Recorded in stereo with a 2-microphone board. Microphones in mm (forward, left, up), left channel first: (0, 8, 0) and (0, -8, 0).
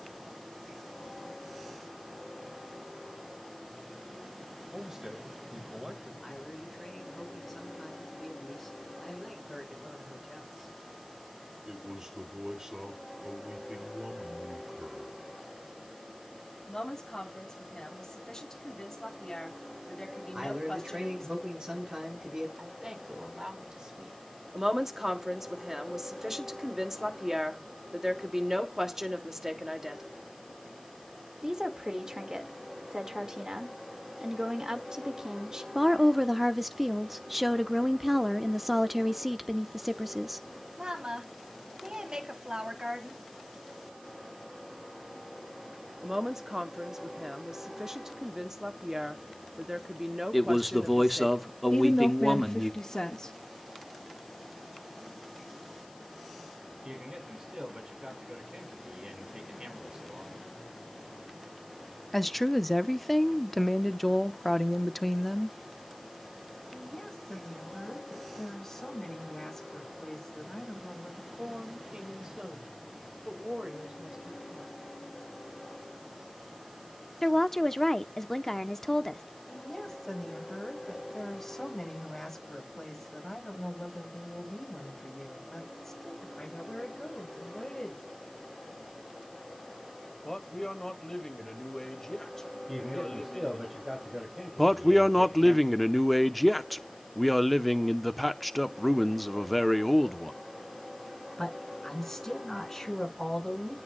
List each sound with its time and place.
4.7 s a man speaking: 40° right (ahead or behind), 6.5 m
6.2 s a man speaking: 5° right (ahead or behind), 7.5 m
11.7 s a man speaking: 50° right (ahead or behind), 2.0 m
16.7 s a woman speaking: 30° left (ahead or behind), 8 m
20.3 s a man speaking: 65° right (ahead or behind), 4 m
22.6 s a woman speaking: 65° right (ahead or behind), 3.5 m
24.5 s a woman speaking: 30° right (ahead or behind), 1.8 m
31.4 s a woman speaking: 55° right (ahead or behind), 1.6 m
35.8 s a woman speaking: 20° right (ahead or behind), 0.8 m
40.8 s a woman speaking: 80° right, 3 m
46.0 s a woman speaking: 40° right (ahead or behind), 0.7 m
50.3 s a man speaking: 10° right (ahead or behind), 1.0 m
51.7 s a woman speaking: 40° left (ahead or behind), 1.3 m
56.8 s a man speaking: 70° right (ahead or behind), 4 m
62.1 s a woman speaking: centre (ahead or behind), 0.7 m
66.7 s a woman speaking: 20° left (ahead or behind), 8 m
71.3 s a woman speaking: 70° right (ahead or behind), 3.5 m
77.2 s a woman speaking: 15° left (ahead or behind), 0.7 m
79.5 s a woman speaking: 20° left (ahead or behind), 4 m
86.2 s a woman speaking: 45° left (ahead or behind), 6 m
90.2 s a man speaking: 30° left (ahead or behind), 2 m
92.7 s a man speaking: 5° right (ahead or behind), 4 m
94.6 s a man speaking: 5° right (ahead or behind), 0.7 m
101.4 s a man speaking: 15° left (ahead or behind), 7 m